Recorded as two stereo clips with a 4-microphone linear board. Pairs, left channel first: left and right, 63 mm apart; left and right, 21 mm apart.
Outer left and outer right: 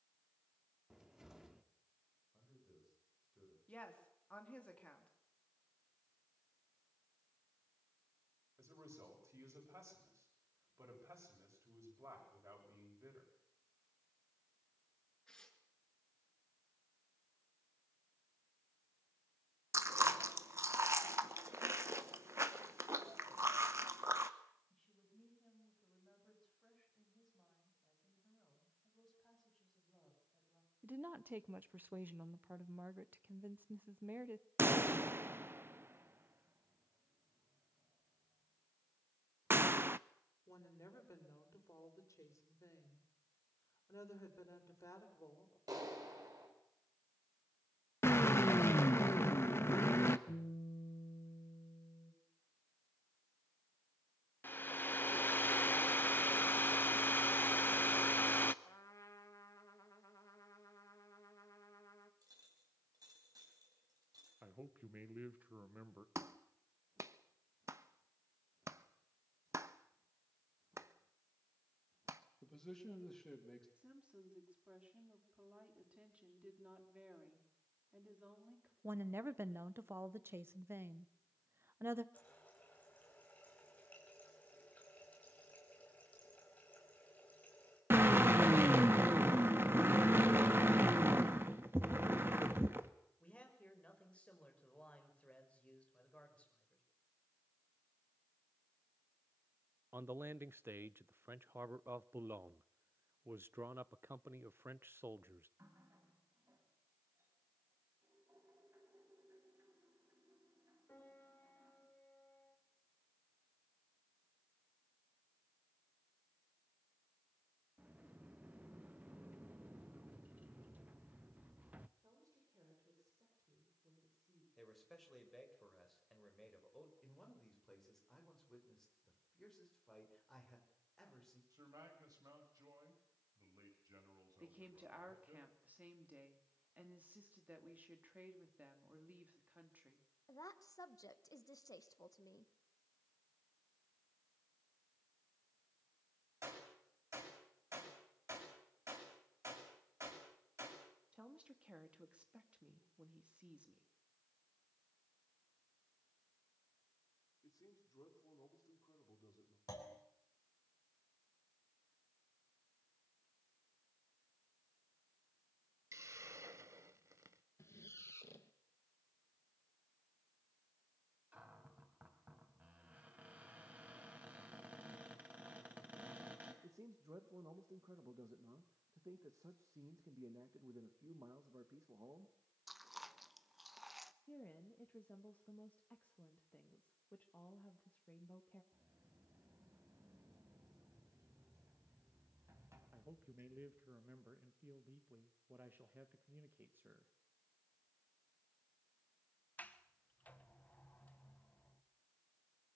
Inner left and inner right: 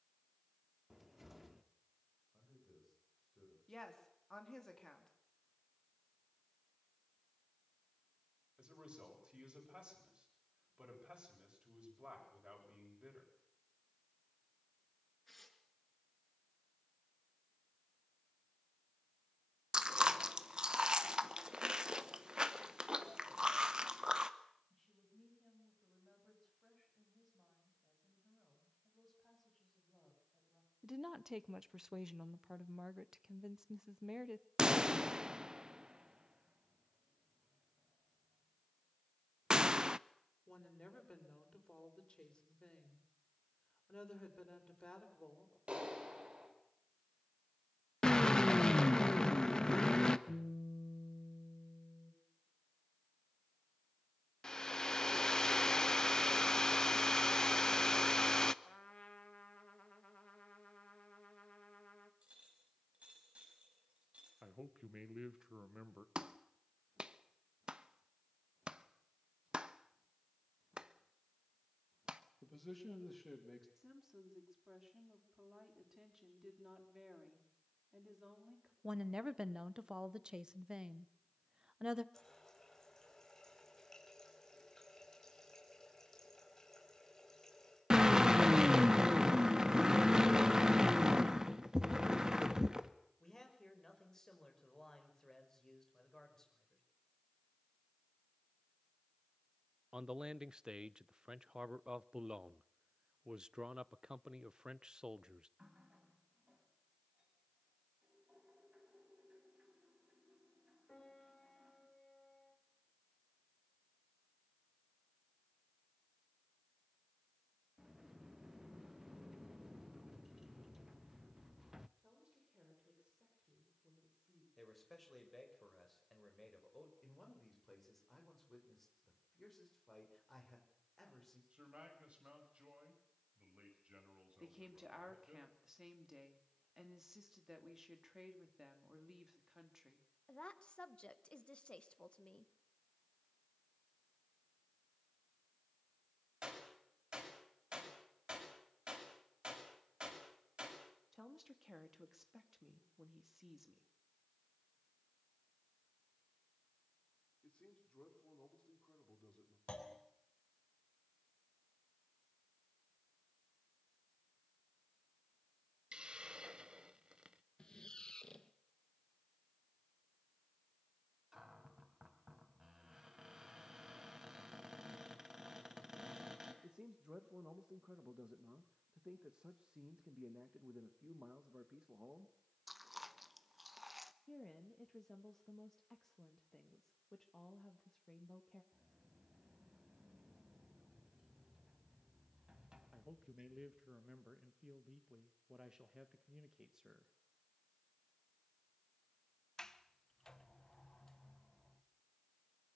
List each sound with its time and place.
0.9 s a cupboard door: 10° right (ahead or behind), 1.4 m
2.3 s a man speaking: 10° right (ahead or behind), 7.5 m
3.7 s a woman speaking: 20° left (ahead or behind), 3.5 m
8.6 s a man speaking: 55° right (ahead or behind), 8.5 m
15.3 s tearing paper: 10° left (ahead or behind), 3.5 m
19.7 s chewing: 45° right (ahead or behind), 1.2 m
24.7 s a woman speaking: 5° left (ahead or behind), 9 m
30.8 s a woman speaking: 30° right (ahead or behind), 0.9 m
34.6 s a pop: 40° right (ahead or behind), 0.5 m
40.5 s a woman speaking: 55° left (ahead or behind), 4.5 m
45.7 s a clap: 75° right (ahead or behind), 5 m
48.0 s a drill: 40° left (ahead or behind), 0.9 m
50.3 s a guitar: 80° left, 6.5 m
54.4 s a hair dryer: 30° left (ahead or behind), 0.7 m
58.6 s a trumpet: 60° left (ahead or behind), 1.8 m
62.2 s a clink: 80° right, 6.5 m
64.4 s a man speaking: 25° right (ahead or behind), 1.6 m
66.2 s a clap: 50° right (ahead or behind), 0.9 m
72.4 s a man speaking: 5° left (ahead or behind), 3.5 m
73.8 s a woman speaking: 20° right (ahead or behind), 4 m
78.8 s a woman speaking: 40° right (ahead or behind), 1.0 m
82.1 s a running tap: 25° left (ahead or behind), 5.5 m
87.9 s a drill: 40° right (ahead or behind), 1.4 m
93.2 s a man speaking: 20° left (ahead or behind), 5.5 m
99.9 s a man speaking: 40° right (ahead or behind), 0.5 m
105.6 s a running tap: 55° right (ahead or behind), 7.5 m
110.9 s a piano: 35° left (ahead or behind), 6.5 m
117.8 s a sliding door: 25° right (ahead or behind), 0.8 m
122.0 s a woman speaking: 60° right (ahead or behind), 6 m
124.6 s a man speaking: centre (ahead or behind), 5.5 m
127.0 s a man speaking: 5° left (ahead or behind), 7 m
131.5 s a man speaking: 70° right (ahead or behind), 7 m
134.4 s a woman speaking: 25° right (ahead or behind), 3 m
140.3 s a woman speaking: 70° left (ahead or behind), 1.5 m
146.4 s a gunshot: 50° right (ahead or behind), 7.5 m
151.1 s a woman speaking: 20° right (ahead or behind), 2.5 m
157.4 s a man speaking: 75° left (ahead or behind), 4.5 m
159.7 s a clunk: 80° left, 4.5 m
165.9 s a hiss: 50° right (ahead or behind), 0.7 m
167.6 s a squeak: 45° left (ahead or behind), 1.0 m
171.3 s a cupboard door: 25° right (ahead or behind), 3.5 m
176.6 s a man speaking: 55° right (ahead or behind), 1.6 m
182.7 s chewing: 5° right (ahead or behind), 1.0 m
184.3 s a woman speaking: 25° left (ahead or behind), 1.5 m
188.7 s a sliding door: 50° right (ahead or behind), 2.5 m
192.9 s a man speaking: 35° right (ahead or behind), 1.4 m
199.6 s a sliding door: 25° left (ahead or behind), 1.3 m